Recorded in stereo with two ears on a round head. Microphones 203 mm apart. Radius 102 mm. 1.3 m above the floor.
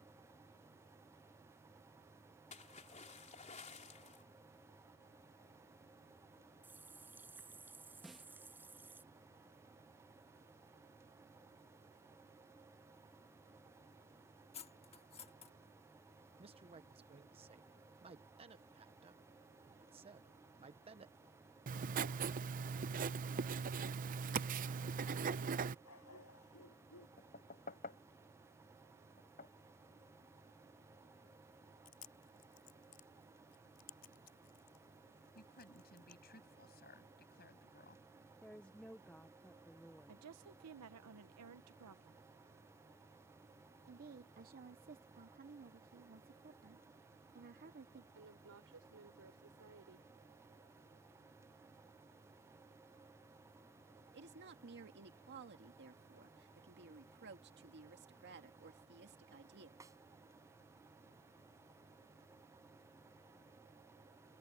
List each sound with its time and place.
2.5 s a splash: 30° left (ahead or behind)
6.6 s a running tap: 10° right (ahead or behind)
8.0 s a snare drum: centre (ahead or behind)
14.5 s cutlery clinking: 25° left (ahead or behind)
16.4 s a man speaking: 25° right (ahead or behind)
21.7 s writing: 35° right (ahead or behind)
25.9 s a dog barking: 70° left (ahead or behind)
27.2 s knocking: 40° left (ahead or behind)
31.9 s chewing: 40° left (ahead or behind)
35.4 s a woman speaking: 45° left (ahead or behind)
38.4 s a woman speaking: 5° left (ahead or behind)
40.1 s a woman speaking: 80° right
43.9 s a woman speaking: 40° right (ahead or behind)
48.1 s a woman speaking: 70° right (ahead or behind)
54.1 s a woman speaking: 50° right (ahead or behind)
59.8 s a snare drum: 15° right (ahead or behind)